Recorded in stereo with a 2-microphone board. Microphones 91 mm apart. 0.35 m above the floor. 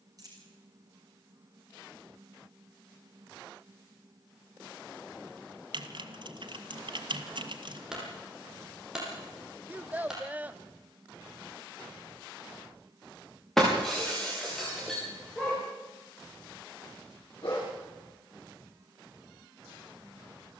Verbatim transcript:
You go, girl.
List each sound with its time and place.
0.2 s a dropped coin: 45° right (ahead or behind), 5 m
5.7 s typing on a keyboard: 60° right (ahead or behind), 1.8 m
7.9 s a clunk: 5° right (ahead or behind), 6.5 m
9.7 s a child speaking: 15° right (ahead or behind), 0.7 m
13.6 s breaking glass: 5° left (ahead or behind), 7.5 m
17.4 s a dog barking: 70° left (ahead or behind), 9.5 m